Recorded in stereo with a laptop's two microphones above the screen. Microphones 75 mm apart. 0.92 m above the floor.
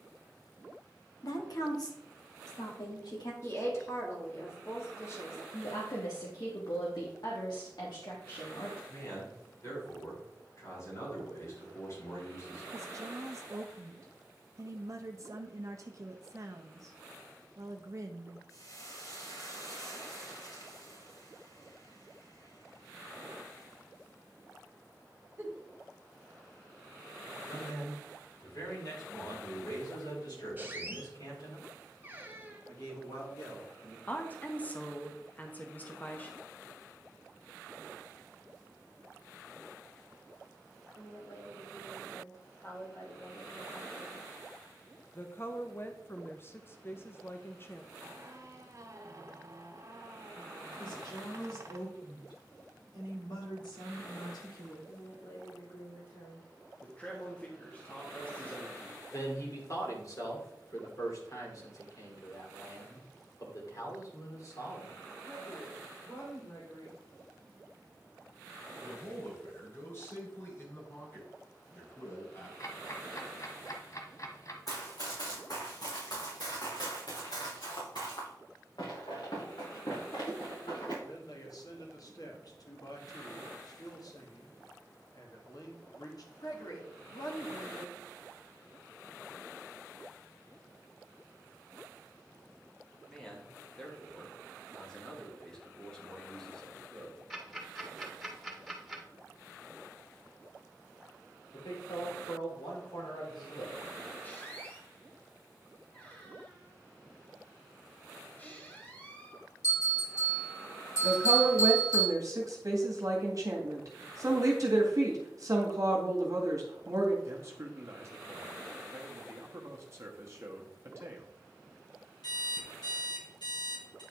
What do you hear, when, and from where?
1.2 s a woman speaking: 55° left (ahead or behind), 1.3 m; by 3.3 s 70° left (ahead or behind), 2.5 m
3.4 s a woman speaking: 40° left (ahead or behind), 1.9 m
5.5 s a woman speaking: 75° left (ahead or behind), 1.5 m
8.9 s a man speaking: 45° left (ahead or behind), 4 m
12.7 s a woman speaking: 45° right (ahead or behind), 0.6 m
18.5 s frying: 60° left (ahead or behind), 3 m
25.4 s a giggle: 25° right (ahead or behind), 1.1 m
27.5 s a man speaking: 70° left (ahead or behind), 3.5 m
30.6 s a squeak: 25° right (ahead or behind), 0.7 m
32.7 s a man speaking: 65° left (ahead or behind), 3 m
34.1 s a woman speaking: 25° left (ahead or behind), 0.7 m
41.0 s a woman speaking: 40° left (ahead or behind), 2.5 m
45.1 s a woman speaking: 30° left (ahead or behind), 0.7 m
48.0 s a squeak: 45° right (ahead or behind), 0.9 m
50.8 s a woman speaking: 80° left, 2.5 m
54.9 s a woman speaking: 75° left (ahead or behind), 2 m
56.8 s a man speaking: 20° left (ahead or behind), 1.4 m
59.1 s a man speaking: 50° left (ahead or behind), 2.5 m
65.2 s a woman speaking: 65° left (ahead or behind), 2.5 m
68.8 s a man speaking: 40° left (ahead or behind), 3 m
72.6 s ticking: 45° left (ahead or behind), 1.0 m
74.7 s running footsteps: 55° left (ahead or behind), 2.5 m; by 80.9 s 80° left, 6 m
81.0 s a man speaking: 60° left (ahead or behind), 1.6 m
86.4 s a woman speaking: 65° left (ahead or behind), 1.6 m
93.1 s a man speaking: 10° left (ahead or behind), 1.5 m
97.3 s ticking: centre (ahead or behind), 1.9 m
101.5 s a man speaking: 75° left (ahead or behind), 2.5 m
104.2 s a squeak: 25° left (ahead or behind), 1.3 m
109.6 s a bell: 55° left (ahead or behind), 3 m
111.0 s a woman speaking: 45° right (ahead or behind), 1.7 m
117.2 s a man speaking: 40° right (ahead or behind), 1.1 m
122.2 s an alarm clock: 85° left, 3.5 m